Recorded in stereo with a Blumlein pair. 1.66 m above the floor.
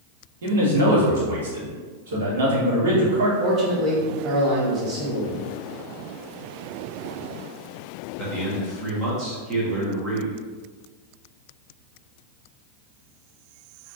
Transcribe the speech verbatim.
Even his nose was wasted, so that nothing but a ridge of cart. Fortunately, Caroline was a single woman. At the end of three months, he had learned to read.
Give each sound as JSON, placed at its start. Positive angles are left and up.
{"t": 0.4, "sound": "a man speaking", "azimuth_deg": -60, "distance_m": 1.5}
{"t": 3.4, "sound": "a man speaking", "azimuth_deg": -30, "distance_m": 1.6}
{"t": 8.2, "sound": "a man speaking", "azimuth_deg": -25, "distance_m": 1.7}